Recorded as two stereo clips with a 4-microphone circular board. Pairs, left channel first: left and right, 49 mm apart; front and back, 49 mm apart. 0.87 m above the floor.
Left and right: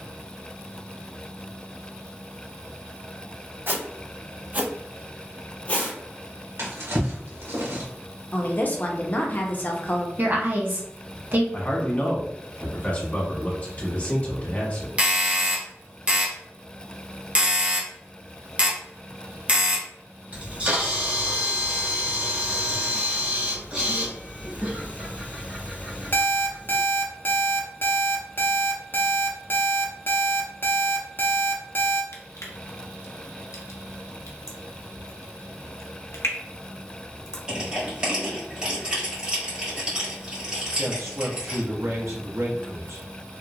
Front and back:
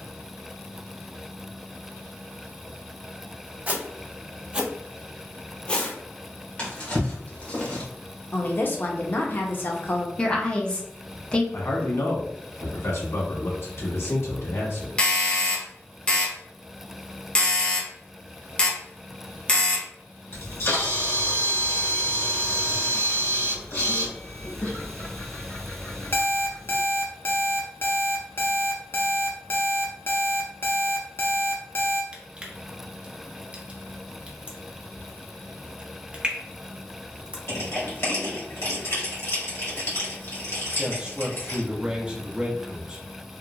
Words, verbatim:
Only this one did not have the self-color. Your eyes, they... I hardly know. Professor Bumper looked to Jacinto to answer. Swept through the ranks of the redcoats.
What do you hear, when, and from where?
3.7 s footsteps: 125° right, 1.8 m; by 5.9 s 50° left, 1.1 m
6.6 s a drawer: 65° right, 1.2 m
8.3 s a woman speaking: 40° left, 0.8 m
10.2 s a woman speaking: 60° right, 0.9 m
11.5 s a man speaking: 25° left, 1.5 m
15.0 s a doorbell: 50° right, 0.8 m
20.3 s a camera shutter: 25° right, 1.7 m
26.1 s an alarm clock: 40° left, 0.7 m
32.1 s crushing: 115° left, 0.7 m
37.5 s crushing: 20° right, 1.9 m
40.8 s a man speaking: 110° right, 0.9 m